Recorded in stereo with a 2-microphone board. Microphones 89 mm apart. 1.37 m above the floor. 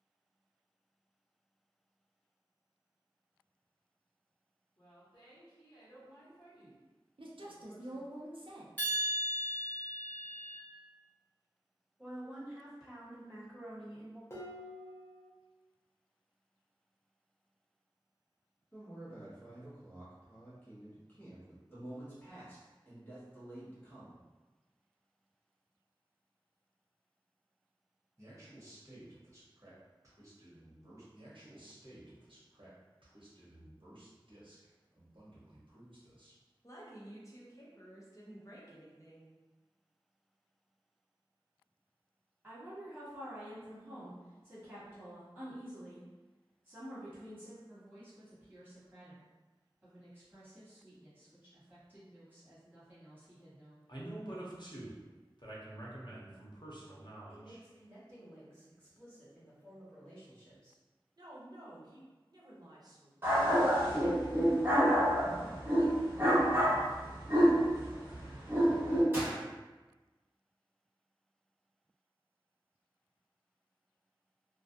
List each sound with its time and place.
4.8 s a woman speaking: 50° left (ahead or behind), 1.0 m
7.2 s a woman speaking: 75° right (ahead or behind), 0.5 m
8.8 s a bell: 20° left (ahead or behind), 0.9 m
12.0 s a woman speaking: 5° right (ahead or behind), 1.4 m
14.3 s dishes clattering: 30° left (ahead or behind), 0.7 m
18.7 s a man speaking: 20° left (ahead or behind), 0.8 m
21.7 s a man speaking: 25° left (ahead or behind), 1.0 m
28.2 s a man speaking: 35° right (ahead or behind), 1.0 m
31.1 s a man speaking: 75° right (ahead or behind), 0.9 m
36.6 s a woman speaking: 35° left (ahead or behind), 0.6 m
42.4 s a woman speaking: 15° right (ahead or behind), 1.3 m
47.7 s a woman speaking: 20° right (ahead or behind), 1.2 m
53.9 s a man speaking: 55° left (ahead or behind), 0.6 m
57.3 s a man speaking: 10° left (ahead or behind), 1.2 m
61.2 s a woman speaking: 45° right (ahead or behind), 0.6 m
63.2 s a dog barking: 25° right (ahead or behind), 1.0 m
69.1 s a gunshot: 20° right (ahead or behind), 1.3 m